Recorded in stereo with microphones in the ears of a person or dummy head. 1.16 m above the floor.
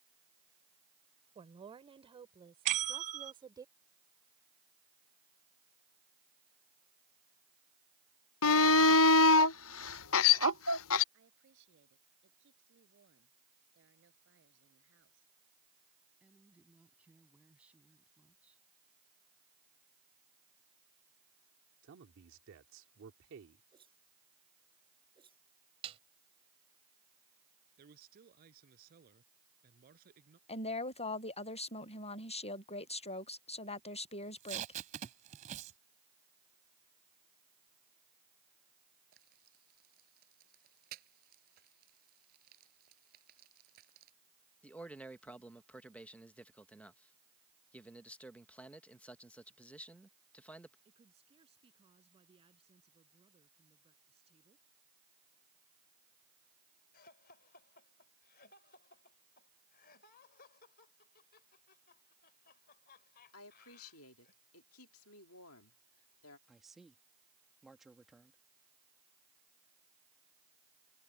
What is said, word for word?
Forlorn and hopeless, Graciosa did. I appreciate it. It keeps me warm. There are no fires in the house. Emily did not care where she went much. Some of these debts were paid. There was still ice in the cellar, and Martha ignored. And therewithal the others smote him on his shield great strokes, so that their spears brake. The ordinary problem of perturbation is difficult enough. Given a disturbing planet in such and such a position, to find the... It could scarce be caused by the absence of her brother from the breakfast table. I appreciate it. It keeps me warm. There. I see, Marcher returned.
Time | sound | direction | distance
1.4 | a woman speaking | 30° right (ahead or behind) | ?
2.6 | a bell | 40° right (ahead or behind) | ?
8.4 | a shout | 75° left (ahead or behind) | ?
11.1 | a woman speaking | 70° right (ahead or behind) | ?
16.2 | a woman speaking | 5° right (ahead or behind) | ?
21.8 | a man speaking | 70° right (ahead or behind) | ?
23.7 | a whoosh | 25° right (ahead or behind) | ?
25.8 | a snare drum | 30° right (ahead or behind) | ?
27.8 | a man speaking | 55° right (ahead or behind) | ?
30.5 | a woman speaking | 30° left (ahead or behind) | ?
34.2 | tape being pulled | 40° right (ahead or behind) | ?
39.1 | frying | 55° right (ahead or behind) | ?
44.6 | a man speaking | 5° left (ahead or behind) | ?
50.9 | a woman speaking | 30° right (ahead or behind) | ?
56.9 | laughter | 50° left (ahead or behind) | ?
63.3 | a woman speaking | 80° left | ?
66.5 | a man speaking | centre (ahead or behind) | ?